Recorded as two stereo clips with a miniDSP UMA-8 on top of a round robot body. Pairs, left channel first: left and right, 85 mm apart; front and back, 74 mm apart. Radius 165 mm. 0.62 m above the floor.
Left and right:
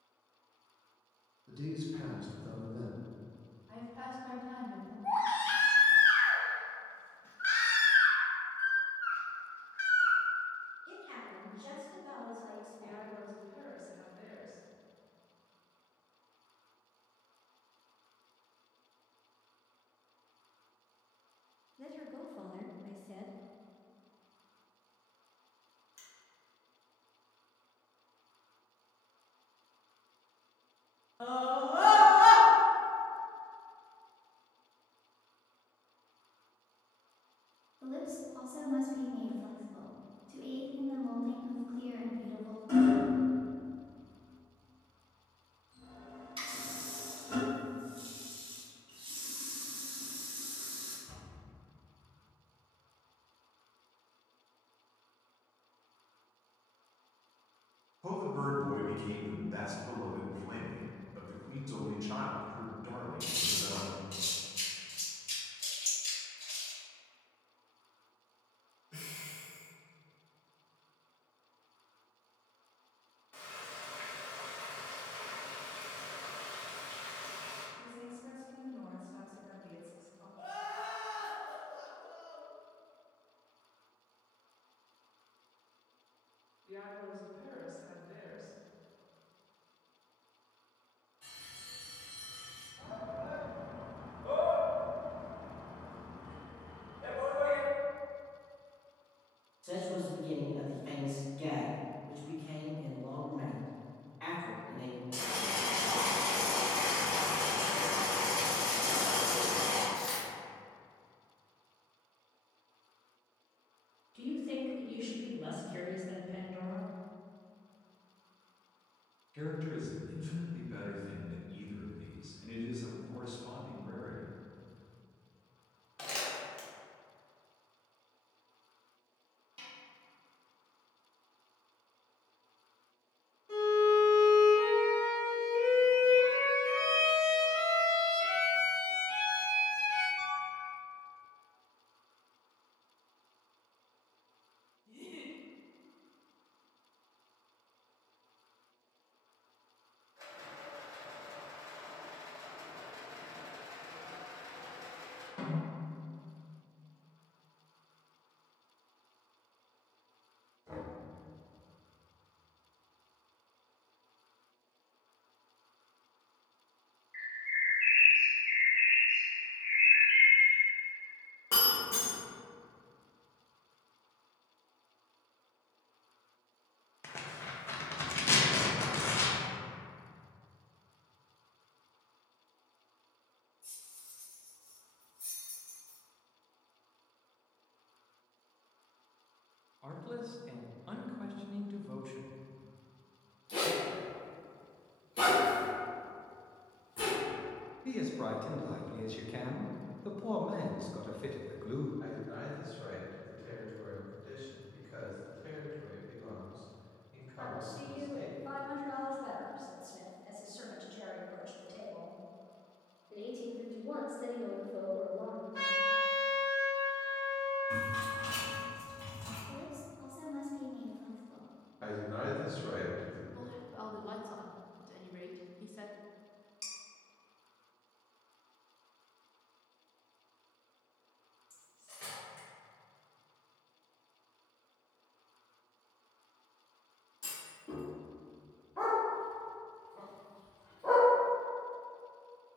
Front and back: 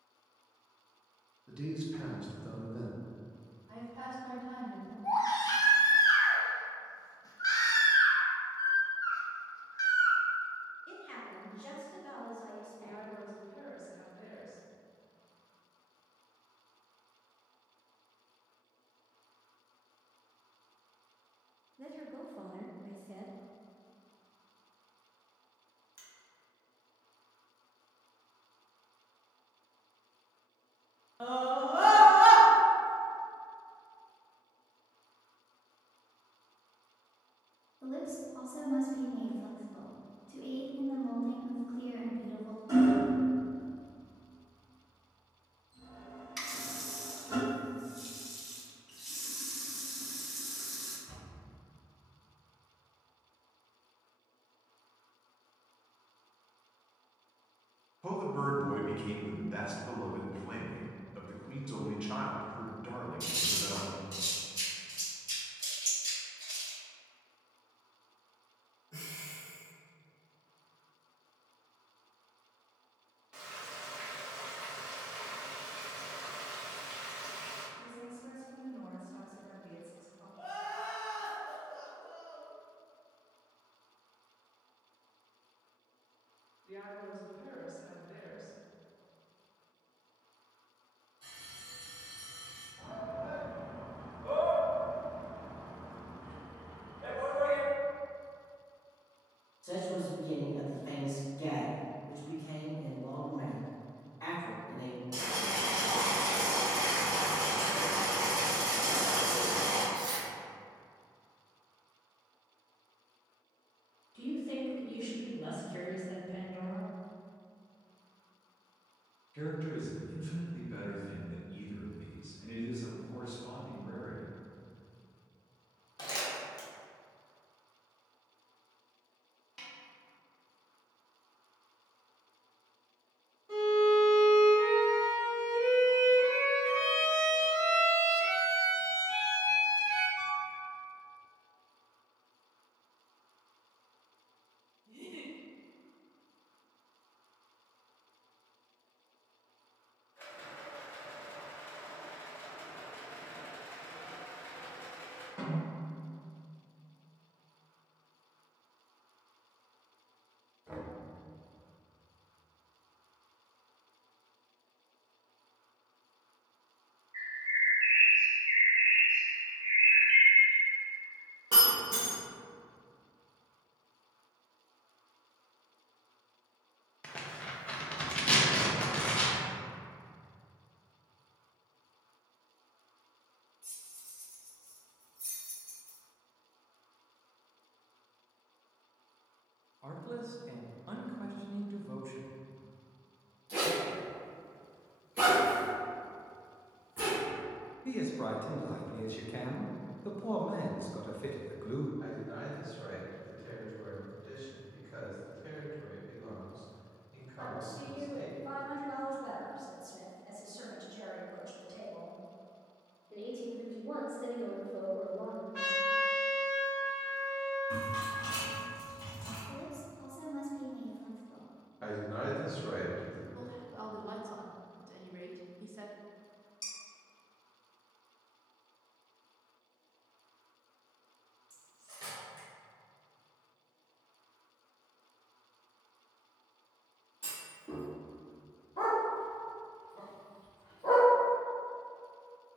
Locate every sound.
1.5 s a man speaking: 105° right, 0.8 m
3.7 s a woman speaking: 160° right, 1.1 m
5.0 s a baby crying: 30° left, 0.6 m
10.9 s a woman speaking: 75° right, 0.9 m
12.8 s a woman speaking: 5° left, 1.3 m
21.8 s a woman speaking: 170° left, 0.5 m
26.0 s a finger snap: 135° right, 1.1 m
31.2 s a scream: 130° left, 0.9 m
37.8 s a woman speaking: 20° right, 1.1 m
42.7 s hammering: 145° left, 1.3 m
46.4 s a running tap: 90° right, 0.6 m
51.1 s a cupboard door: 80° left, 0.9 m
58.0 s a man speaking: 110° right, 0.8 m
63.2 s chewing: 150° left, 1.8 m
68.9 s breathing: 15° left, 1.0 m
73.3 s frying: 120° left, 1.0 m
77.8 s a woman speaking: 150° left, 1.7 m
80.4 s crying: 80° left, 1.1 m
86.6 s a woman speaking: 115° left, 1.8 m
91.2 s a bell: 160° left, 0.9 m
92.8 s a shout: 115° left, 1.7 m
99.6 s a man speaking: 5° left, 1.4 m
105.1 s boiling: 155° left, 1.6 m
109.9 s tearing paper: 175° left, 0.5 m
114.1 s a woman speaking: 15° right, 1.2 m
119.3 s a man speaking: 15° left, 1.1 m
126.0 s crumpling: 10° left, 0.9 m
129.6 s a snare drum: 90° right, 0.5 m
133.5 s a violin: 135° left, 1.7 m
140.2 s a piano: 105° right, 0.5 m
144.9 s a giggle: 145° left, 0.7 m
150.2 s a rattle: 55° right, 0.9 m
155.4 s a snare drum: 130° left, 1.0 m
160.7 s knocking: 125° right, 0.8 m
167.1 s a bird: 175° right, 0.8 m
171.5 s breaking glass: 150° left, 0.5 m
177.0 s tearing paper: 60° left, 0.6 m
183.6 s keys jangling: 155° left, 1.9 m
189.8 s a man speaking: 165° right, 0.6 m
193.5 s a zipper: 110° left, 0.7 m
197.8 s a man speaking: 30° left, 0.6 m
202.0 s a man speaking: 145° left, 2.0 m
207.4 s a woman speaking: 165° left, 1.2 m
213.1 s a woman speaking: 135° left, 2.0 m
215.5 s a trumpet: 115° left, 1.8 m
217.7 s a rattle: 30° right, 1.0 m
219.5 s a woman speaking: 15° right, 0.9 m
221.8 s a man speaking: 65° left, 0.9 m
223.3 s a woman speaking: 145° left, 0.6 m
226.6 s dishes clattering: 10° left, 1.0 m
231.5 s cutlery clinking: 160° left, 1.1 m
237.2 s a clunk: 125° left, 1.6 m
238.8 s a dog barking: 15° left, 0.7 m